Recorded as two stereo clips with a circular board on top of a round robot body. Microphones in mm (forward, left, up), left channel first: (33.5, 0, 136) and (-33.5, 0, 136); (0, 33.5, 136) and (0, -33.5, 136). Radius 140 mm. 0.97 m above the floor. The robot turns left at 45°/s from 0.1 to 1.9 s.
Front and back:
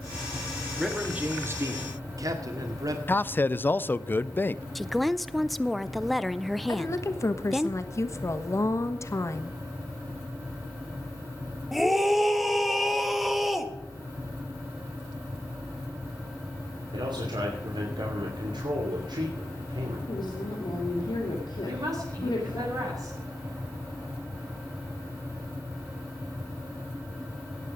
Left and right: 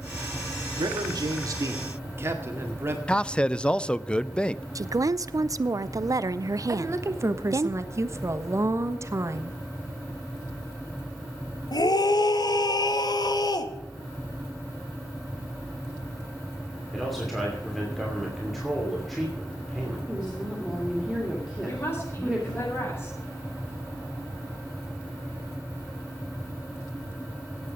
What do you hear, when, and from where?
0.8 s a man speaking: 90° right, 2 m; by 3.0 s 145° right, 2 m
3.1 s a man speaking: 30° left, 0.6 m
4.8 s a woman speaking: 90° right, 0.7 m
6.7 s a woman speaking: 45° right, 1.4 m
11.7 s a scream: 90° left, 1.8 m
16.9 s a man speaking: straight behind, 3 m
20.1 s a woman speaking: straight ahead, 3 m
21.6 s a woman speaking: 150° left, 7 m